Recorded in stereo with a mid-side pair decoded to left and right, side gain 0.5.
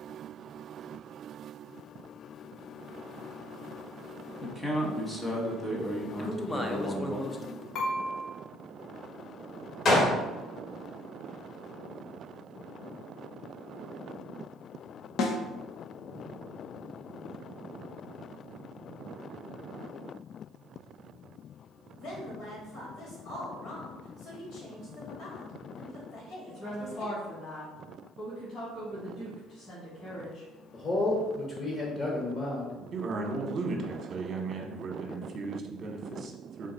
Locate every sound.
4.4 s a man speaking: 25° left, 1.1 m
6.2 s a man speaking: 20° left, 0.7 m
7.8 s dishes clattering: 60° left, 1.5 m
9.8 s a gunshot: 55° left, 1.3 m
15.2 s a snare drum: 65° left, 0.5 m
21.9 s a woman speaking: 65° left, 1.9 m
26.5 s a woman speaking: 50° left, 1.5 m
30.7 s a man speaking: 45° left, 1.1 m
32.9 s a man speaking: 50° right, 0.9 m